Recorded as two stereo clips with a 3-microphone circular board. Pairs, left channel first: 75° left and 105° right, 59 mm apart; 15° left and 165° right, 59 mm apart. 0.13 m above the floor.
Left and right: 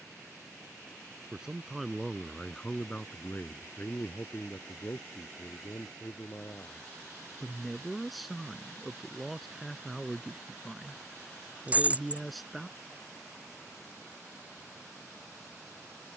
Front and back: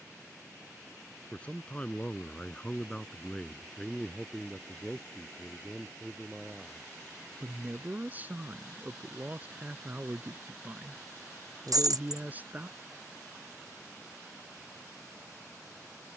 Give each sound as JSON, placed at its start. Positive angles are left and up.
{"t": 1.3, "sound": "a man speaking", "azimuth_deg": -40}
{"t": 7.4, "sound": "a man speaking", "azimuth_deg": 160}
{"t": 11.7, "sound": "breaking glass", "azimuth_deg": -175}